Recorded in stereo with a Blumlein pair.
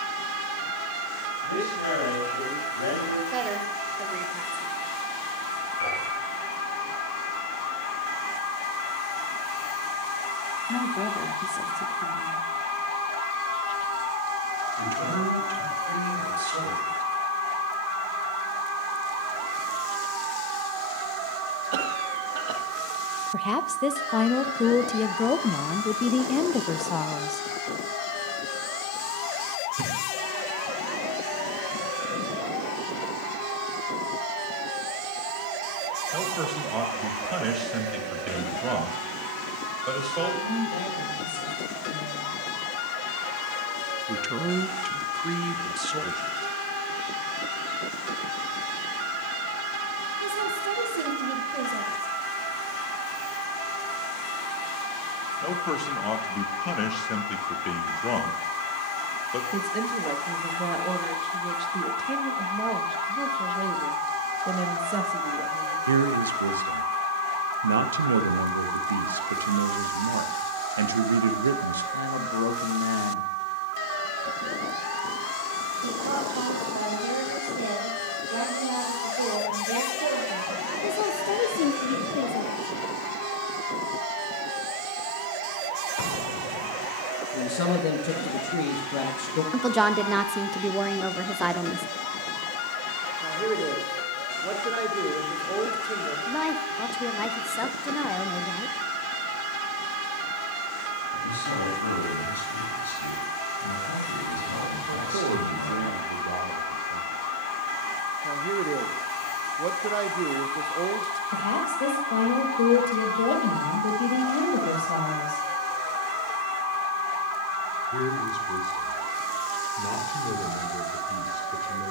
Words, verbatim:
This narration renders better every time. My brother, he says to cry. Return to free and soul. Perhaps this final cruelty of Grognon would be the end of her sorrows. No person ought to be punished simply for getting drunk, but assault. Return to the creed and soldier. This has study safety in prison. No person ought to be punished simply for being drunk, but his intellect is of that order to which the attainment of knowledge is more for labor than a necessity of it. Here is wisdom, not to know the number of the beast, but to know his mark, and to read it written. I am a broken man. He caught off by a miracle sin, dragged him out of the door, and there killed him. This whole study seems to be prison. When some of them took to the trees, Brad spoke. Uncle John did not seem to be worrying over his idleness. Now here it is. What should I do with this old timber? Life ought to be a life of self-denial, no doubt. You saw it earlier this week, this year, and the factory was not impressive. Now here it is. What should I do with this old... Perhaps this final cruelty of Grognon would be the end of their sorrows. Here is wisdom, not to know the number of the beast, but to know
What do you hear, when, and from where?
1.4 s a man speaking: 65° left, 5.5 m
3.3 s a woman speaking: 35° right, 2 m
5.8 s a piano: 70° left, 6.5 m
10.7 s a woman speaking: 25° left, 1.4 m
14.8 s a man speaking: 65° right, 3 m
21.7 s a cough: 50° right, 1.3 m
23.3 s a woman speaking: 20° left, 0.6 m
29.8 s a thud: 55° right, 2 m
36.1 s a man speaking: 25° right, 2.5 m
40.4 s a woman speaking: 70° left, 4.5 m
44.1 s a man speaking: 25° right, 0.7 m
50.2 s a woman speaking: 65° right, 2.5 m
55.4 s a man speaking: 30° left, 1.2 m
59.5 s a woman speaking: 35° right, 1.2 m
65.9 s a man speaking: 70° right, 0.6 m
71.9 s a man speaking: 65° left, 0.8 m
75.8 s a woman speaking: 65° right, 2.5 m
80.8 s a woman speaking: 55° left, 0.6 m
86.0 s an explosion: 65° left, 1.7 m
87.3 s a man speaking: 55° left, 1.1 m
89.5 s a woman speaking: 10° right, 0.7 m
93.2 s a man speaking: 30° right, 2 m
96.3 s a woman speaking: 10° left, 0.9 m
101.1 s a man speaking: 70° left, 6.5 m
104.9 s a man speaking: 65° right, 0.7 m
108.2 s a man speaking: 45° right, 0.8 m
111.3 s a woman speaking: 70° left, 3.5 m
117.9 s a man speaking: 40° left, 3 m